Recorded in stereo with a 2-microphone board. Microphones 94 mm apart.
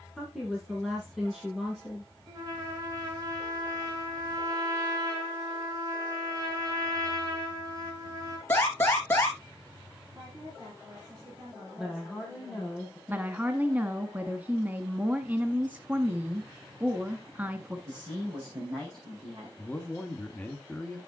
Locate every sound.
0.2 s a woman speaking: centre (ahead or behind), 6.5 m
2.3 s a trumpet: 40° right (ahead or behind), 2 m
8.5 s an alarm: 20° left (ahead or behind), 3.5 m
10.2 s a woman speaking: 40° right (ahead or behind), 4 m
11.8 s a woman speaking: 10° right (ahead or behind), 5 m
13.1 s a woman speaking: 20° right (ahead or behind), 1.0 m
17.9 s a man speaking: 45° right (ahead or behind), 7 m
19.6 s a man speaking: 15° left (ahead or behind), 1.5 m